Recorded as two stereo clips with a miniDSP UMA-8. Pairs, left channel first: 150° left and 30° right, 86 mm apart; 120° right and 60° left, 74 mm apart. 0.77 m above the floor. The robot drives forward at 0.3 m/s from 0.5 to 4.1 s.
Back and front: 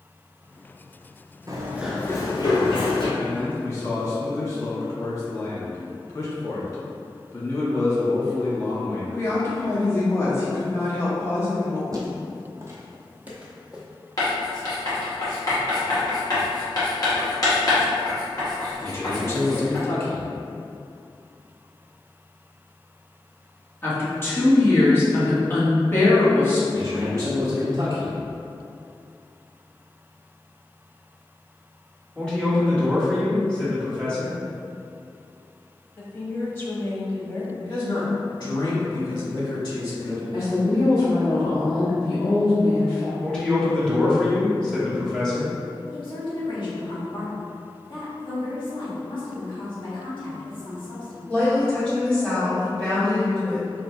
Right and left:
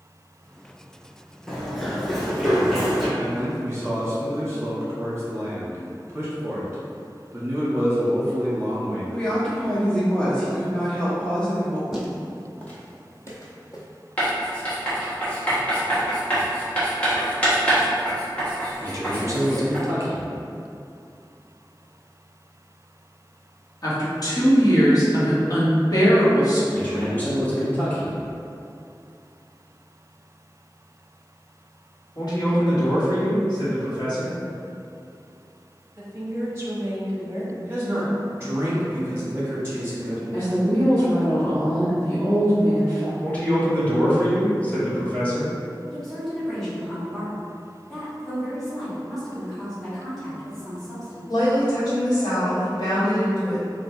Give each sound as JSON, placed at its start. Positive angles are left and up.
{"t": 1.5, "sound": "running footsteps", "azimuth_deg": -30, "distance_m": 1.0}
{"t": 3.1, "sound": "a man speaking", "azimuth_deg": 95, "distance_m": 1.4}
{"t": 9.1, "sound": "a woman speaking", "azimuth_deg": 175, "distance_m": 0.7}
{"t": 11.9, "sound": "footsteps", "azimuth_deg": -20, "distance_m": 1.0}
{"t": 14.2, "sound": "writing", "azimuth_deg": 175, "distance_m": 1.5}
{"t": 18.8, "sound": "a man speaking", "azimuth_deg": 100, "distance_m": 0.9}
{"t": 23.8, "sound": "a woman speaking", "azimuth_deg": -150, "distance_m": 1.3}
{"t": 26.7, "sound": "a man speaking", "azimuth_deg": -60, "distance_m": 0.7}
{"t": 32.1, "sound": "a man speaking", "azimuth_deg": -130, "distance_m": 1.8}
{"t": 36.0, "sound": "a woman speaking", "azimuth_deg": 105, "distance_m": 1.0}
{"t": 37.6, "sound": "a man speaking", "azimuth_deg": 120, "distance_m": 1.5}
{"t": 40.3, "sound": "a woman speaking", "azimuth_deg": 170, "distance_m": 1.6}
{"t": 43.2, "sound": "a man speaking", "azimuth_deg": -145, "distance_m": 1.1}
{"t": 45.9, "sound": "a woman speaking", "azimuth_deg": 155, "distance_m": 1.5}
{"t": 51.3, "sound": "a woman speaking", "azimuth_deg": -130, "distance_m": 1.7}